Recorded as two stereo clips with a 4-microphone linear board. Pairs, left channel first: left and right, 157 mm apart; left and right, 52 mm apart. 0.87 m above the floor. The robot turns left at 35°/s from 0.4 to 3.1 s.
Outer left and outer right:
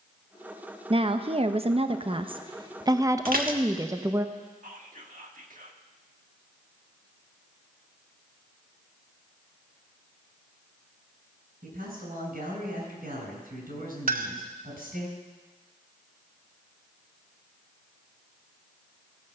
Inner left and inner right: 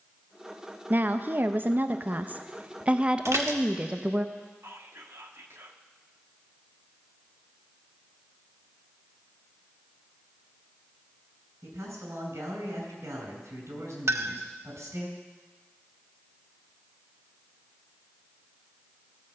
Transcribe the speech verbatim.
Now here was another class that had all they needed of the world. He passed along gallery after gallery, through doors and rooms, upstairs.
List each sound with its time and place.
0.9 s a woman speaking: 70° right, 0.5 m; by 4.2 s 145° right, 0.5 m
3.2 s dishes clattering: 80° right, 1.2 m
4.6 s whispering: 65° right (ahead or behind), 1.3 m
11.6 s a man speaking: 85° right, 4 m
14.1 s a clink: 75° right (ahead or behind), 0.7 m